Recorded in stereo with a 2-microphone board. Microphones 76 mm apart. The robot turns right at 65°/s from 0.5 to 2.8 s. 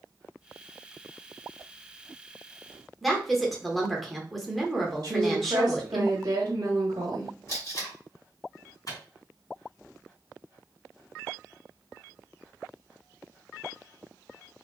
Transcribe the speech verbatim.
That visit to the lumber camp was memorable for Nan Sherwood. By a dead melancholy.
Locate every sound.
3.0 s a woman speaking: centre (ahead or behind), 1.2 m
5.0 s a woman speaking: 55° right (ahead or behind), 1.6 m
7.5 s tape being pulled: 45° left (ahead or behind), 2.5 m
8.9 s a microwave: 50° left (ahead or behind), 2.5 m